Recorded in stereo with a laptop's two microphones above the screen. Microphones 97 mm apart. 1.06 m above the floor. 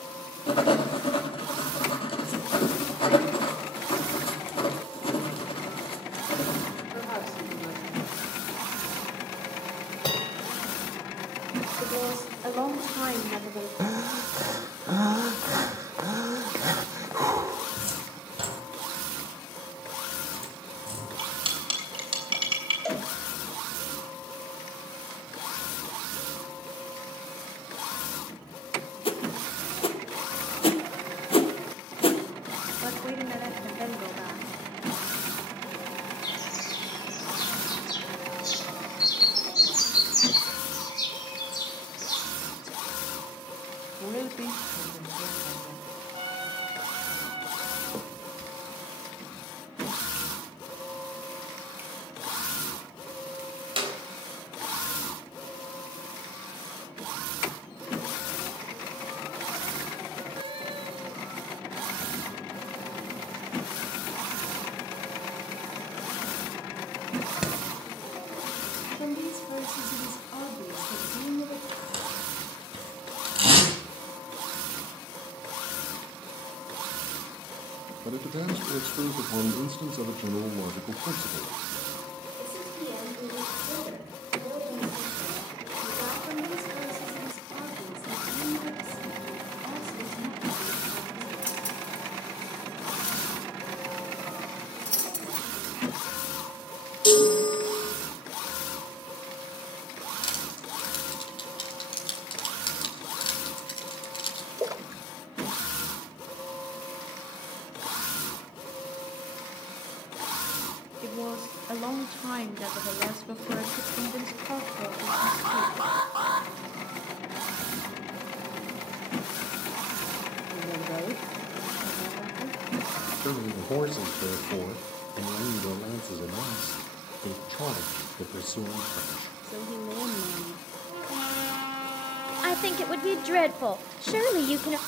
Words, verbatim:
A long time, nevertheless. But wait a minute and then go back. Will be from these verses it is obvious that being with a but it depends to expose upon instance of a general logical principle. This is the end we will consider. Without from these verses it is obvious that being with a simple also is not to be It was a long time, nevertheless, before I could convince Cockrell of his mistake. Surely the horses, therefore, and only their lances and masts, gave charge the pursuing French. So he lay in man. I think it would be dreadful. Surely you can...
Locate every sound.
0.5 s writing: 65° left (ahead or behind), 2 m
6.9 s a woman speaking: 40° left (ahead or behind), 4 m
10.0 s a bell: 60° left (ahead or behind), 2.5 m
11.8 s a woman speaking: 30° right (ahead or behind), 2.5 m
13.8 s breathing: 30° right (ahead or behind), 0.6 m
17.8 s a cupboard door: 80° right, 2.5 m
21.2 s cutlery clinking: 60° right (ahead or behind), 3 m
22.9 s a cowbell: 5° left (ahead or behind), 1.6 m
29.1 s a whoosh: 70° left (ahead or behind), 1.4 m
32.8 s a woman speaking: 25° right (ahead or behind), 2 m
36.2 s a bird: 40° left (ahead or behind), 4 m
44.0 s a woman speaking: 20° left (ahead or behind), 1.4 m
46.1 s a trumpet: 75° right (ahead or behind), 10 m
47.9 s a finger snap: 25° right (ahead or behind), 1.8 m
53.8 s a clap: 65° right (ahead or behind), 4 m
60.3 s a cat meowing: 65° right (ahead or behind), 1.2 m
67.4 s hammering: 5° right (ahead or behind), 1.6 m
69.0 s a woman speaking: 65° left (ahead or behind), 2.5 m
71.7 s tearing paper: 75° right (ahead or behind), 4 m
78.0 s a man speaking: 60° right (ahead or behind), 0.9 m
82.4 s a woman speaking: 50° right (ahead or behind), 5 m
86.3 s a woman speaking: 40° right (ahead or behind), 2.5 m
91.4 s keys jangling: 15° left (ahead or behind), 6.5 m
97.0 s a chime: 55° left (ahead or behind), 0.9 m
100.2 s crushing: 60° left (ahead or behind), 3 m
104.6 s a splash: 35° right (ahead or behind), 0.6 m
111.0 s a woman speaking: 10° right (ahead or behind), 1.7 m
115.1 s an alarm: 55° right (ahead or behind), 1.6 m
120.5 s a woman speaking: 35° left (ahead or behind), 1.5 m
123.2 s a man speaking: 60° left (ahead or behind), 1.1 m
129.4 s a woman speaking: 5° right (ahead or behind), 0.5 m
130.9 s a trumpet: 80° right, 9 m
132.4 s a woman speaking: 5° left (ahead or behind), 0.5 m